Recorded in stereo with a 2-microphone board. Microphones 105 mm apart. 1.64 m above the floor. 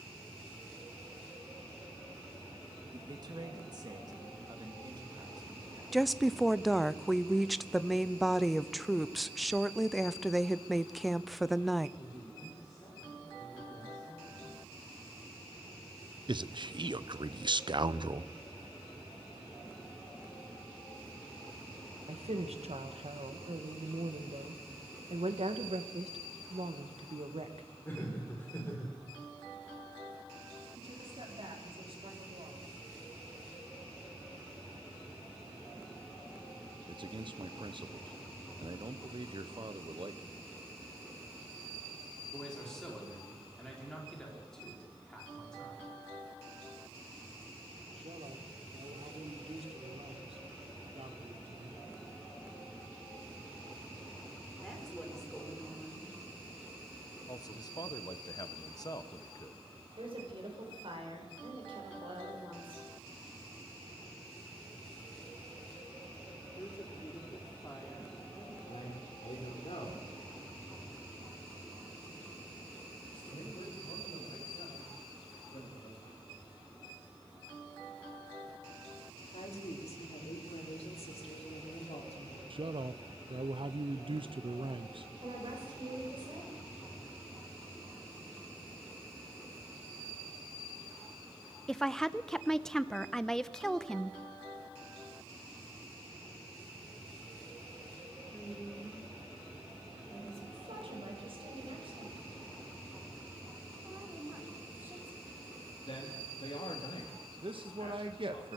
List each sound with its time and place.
2.9 s a man speaking: 40° right (ahead or behind), 2 m
5.9 s a woman speaking: centre (ahead or behind), 0.7 m
12.0 s a man speaking: 35° left (ahead or behind), 6.5 m
16.3 s a man speaking: 50° right (ahead or behind), 0.7 m
22.1 s a woman speaking: 85° right, 1.9 m
27.9 s laughter: 20° left (ahead or behind), 5 m
30.8 s a woman speaking: 60° right (ahead or behind), 5 m
36.9 s a man speaking: 50° right (ahead or behind), 0.9 m
42.3 s a man speaking: 5° left (ahead or behind), 4.5 m
48.0 s a man speaking: 80° right, 3.5 m
54.6 s a woman speaking: 5° left (ahead or behind), 6 m
57.3 s a man speaking: 40° left (ahead or behind), 1.0 m
60.0 s a woman speaking: 55° right (ahead or behind), 6.5 m
66.6 s a woman speaking: 25° left (ahead or behind), 4 m
68.7 s a man speaking: 65° left (ahead or behind), 5 m
73.1 s a man speaking: 55° left (ahead or behind), 8.5 m
79.3 s a woman speaking: 80° left, 4.5 m
82.5 s a man speaking: 55° right (ahead or behind), 0.7 m
85.2 s a woman speaking: 50° right (ahead or behind), 9 m
91.7 s a woman speaking: 5° left (ahead or behind), 0.9 m
98.3 s a woman speaking: 5° right (ahead or behind), 4.5 m
100.5 s a woman speaking: 60° right (ahead or behind), 6.5 m
103.8 s a woman speaking: 20° right (ahead or behind), 5 m
105.9 s a man speaking: 55° left (ahead or behind), 2.5 m
107.4 s a man speaking: 55° right (ahead or behind), 1.6 m